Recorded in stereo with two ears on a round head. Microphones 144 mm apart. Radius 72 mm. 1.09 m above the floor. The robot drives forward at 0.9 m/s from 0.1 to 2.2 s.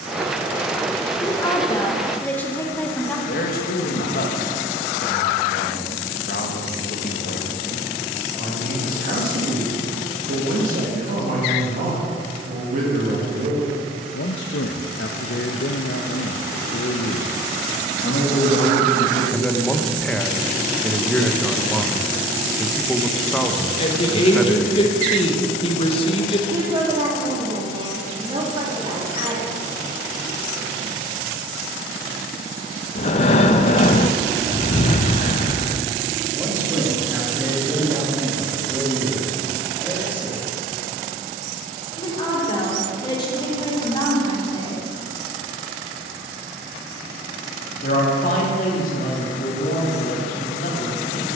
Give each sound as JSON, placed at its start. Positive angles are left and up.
{"t": 1.2, "sound": "a woman speaking", "side_deg": 25, "distance_m": 0.8}
{"t": 3.3, "sound": "a man speaking", "side_deg": 60, "distance_m": 1.2}
{"t": 8.4, "sound": "a man speaking", "side_deg": -55, "distance_m": 1.9}
{"t": 14.1, "sound": "a man speaking", "side_deg": 75, "distance_m": 0.6}
{"t": 18.0, "sound": "a man speaking", "side_deg": 55, "distance_m": 1.4}
{"t": 19.3, "sound": "a man speaking", "side_deg": 5, "distance_m": 0.9}
{"t": 23.8, "sound": "a woman speaking", "side_deg": 35, "distance_m": 1.2}
{"t": 26.5, "sound": "a woman speaking", "side_deg": -30, "distance_m": 2.5}
{"t": 33.0, "sound": "breathing", "side_deg": 40, "distance_m": 0.5}
{"t": 36.3, "sound": "a man speaking", "side_deg": -15, "distance_m": 2.0}
{"t": 42.0, "sound": "a woman speaking", "side_deg": 30, "distance_m": 3.0}
{"t": 47.8, "sound": "a man speaking", "side_deg": 55, "distance_m": 2.5}